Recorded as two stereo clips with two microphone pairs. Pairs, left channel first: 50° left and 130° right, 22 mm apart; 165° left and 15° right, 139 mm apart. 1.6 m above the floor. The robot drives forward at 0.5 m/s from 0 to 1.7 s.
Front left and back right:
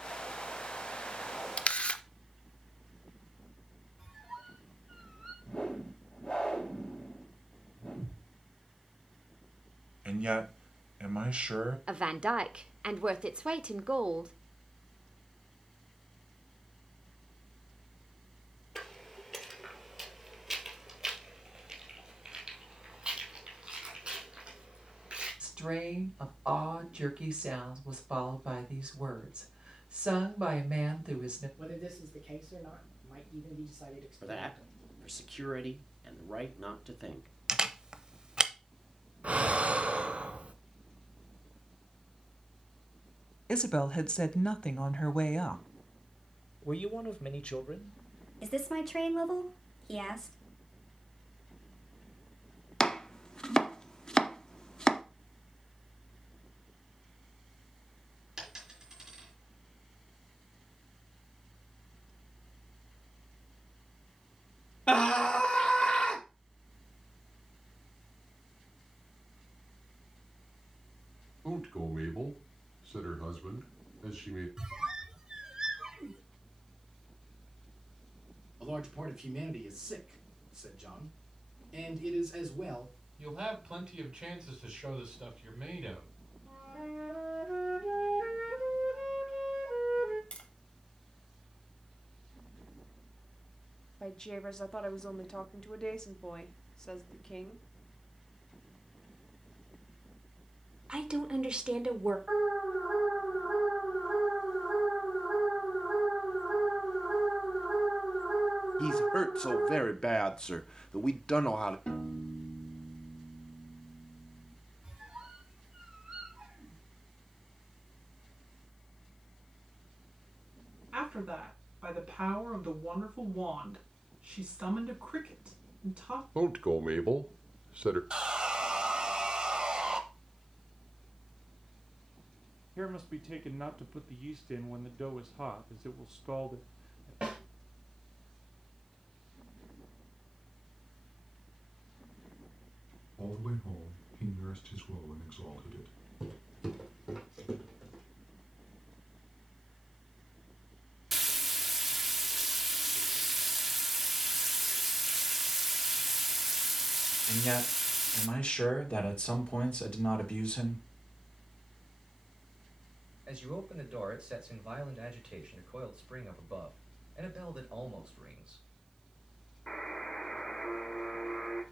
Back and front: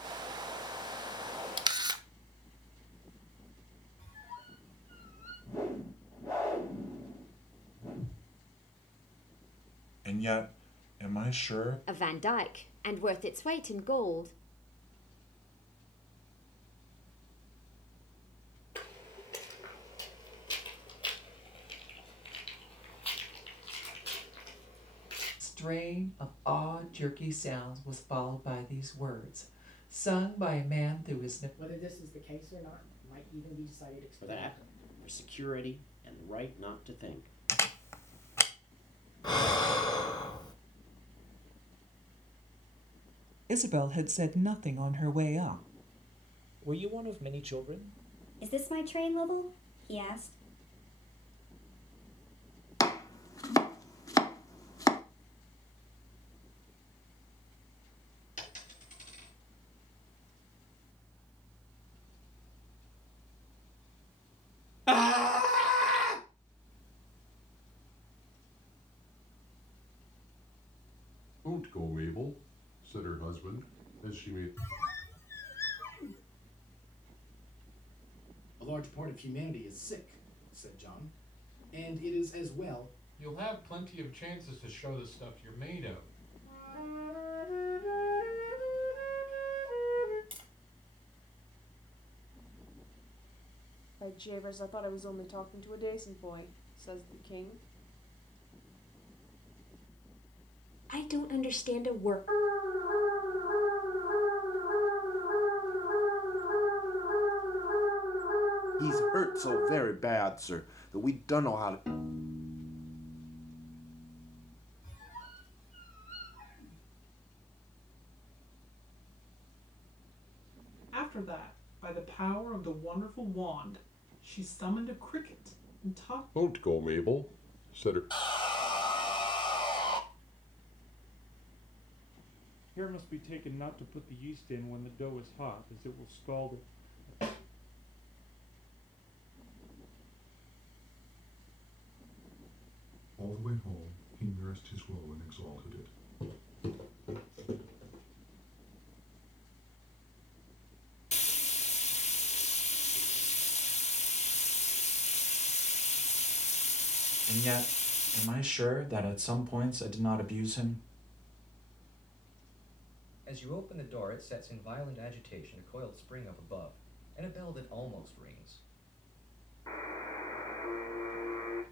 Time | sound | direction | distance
1.6 | a camera shutter | 40° left | 0.5 m
4.0 | a squeak | 155° left | 2.5 m
5.5 | a whoosh | 100° left | 3 m
10.1 | a man speaking | 155° right | 1.2 m
11.9 | a woman speaking | 170° right | 0.7 m
18.8 | footsteps | 105° left | 1.8 m
25.4 | a woman speaking | 170° right | 2.5 m
31.6 | a man speaking | 170° left | 2 m
34.2 | a man speaking | 140° left | 1.3 m
37.5 | a camera shutter | 135° right | 0.6 m
39.2 | breathing | 130° right | 1.0 m
43.5 | a woman speaking | 15° left | 0.7 m
46.6 | a man speaking | 30° left | 0.8 m
48.4 | a woman speaking | 125° left | 1.5 m
52.8 | chopping | 105° left | 0.7 m
58.4 | a dropped coin | 160° left | 4 m
64.9 | a scream | 80° left | 2.5 m
71.4 | a man speaking | 150° left | 3.5 m
74.6 | a squeak | 135° right | 0.6 m
78.6 | a man speaking | 165° left | 3 m
83.2 | a man speaking | 175° left | 5 m
86.5 | a flute | 165° left | 4 m
90.3 | tapping | 35° left | 1.3 m
94.0 | a woman speaking | 110° left | 1.0 m
100.9 | a woman speaking | 175° right | 1.2 m
102.3 | an alarm | straight behind | 5 m
108.8 | a man speaking | 100° left | 0.9 m
111.9 | a piano | 80° left | 2.5 m
114.8 | a squeak | 175° left | 2.5 m
120.9 | a woman speaking | 160° right | 3.5 m
126.3 | a man speaking | 165° right | 0.8 m
128.1 | sawing | 150° right | 1.0 m
132.8 | a man speaking | 160° left | 0.6 m
137.2 | a snare drum | 170° right | 4 m
143.2 | a man speaking | 85° left | 3.5 m
146.2 | footsteps | 160° left | 1.9 m
151.1 | frying | 155° left | 0.7 m
157.3 | a man speaking | 70° left | 1.9 m
163.3 | a man speaking | 175° right | 3 m
169.7 | a buzzer | 105° left | 2 m